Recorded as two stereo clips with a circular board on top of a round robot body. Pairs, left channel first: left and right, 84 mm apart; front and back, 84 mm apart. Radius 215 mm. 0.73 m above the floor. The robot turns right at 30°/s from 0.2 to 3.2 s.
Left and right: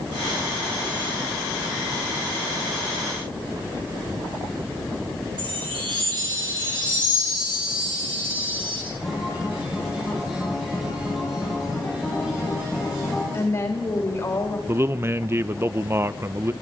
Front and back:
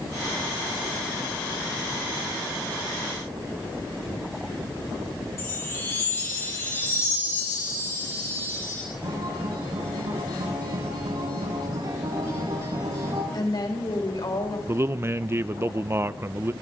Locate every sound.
5.4 s a chime: 60° right, 4.5 m
9.0 s a guitar: 175° right, 5 m
13.3 s a woman speaking: 35° left, 2.5 m
14.7 s a man speaking: 135° right, 0.6 m